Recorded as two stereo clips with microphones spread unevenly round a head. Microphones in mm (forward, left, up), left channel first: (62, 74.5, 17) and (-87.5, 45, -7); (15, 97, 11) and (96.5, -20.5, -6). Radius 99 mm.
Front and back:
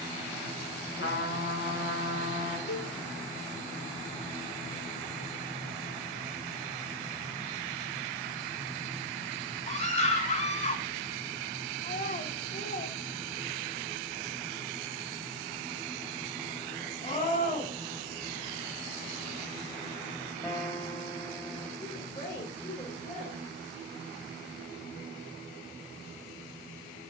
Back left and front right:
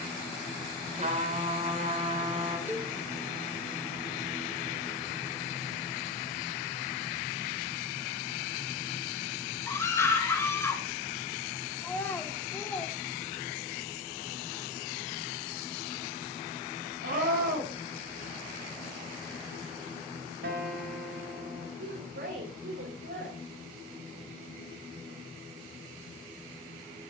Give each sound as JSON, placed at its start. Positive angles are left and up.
{"t": 0.9, "sound": "a trumpet", "azimuth_deg": -15, "distance_m": 3.0}
{"t": 2.7, "sound": "a cowbell", "azimuth_deg": 20, "distance_m": 0.9}
{"t": 9.7, "sound": "a scream", "azimuth_deg": 55, "distance_m": 5.0}
{"t": 11.8, "sound": "a child speaking", "azimuth_deg": 50, "distance_m": 2.5}
{"t": 17.0, "sound": "a scream", "azimuth_deg": -50, "distance_m": 7.5}
{"t": 20.4, "sound": "a guitar", "azimuth_deg": -60, "distance_m": 4.0}
{"t": 21.8, "sound": "a woman speaking", "azimuth_deg": -55, "distance_m": 4.5}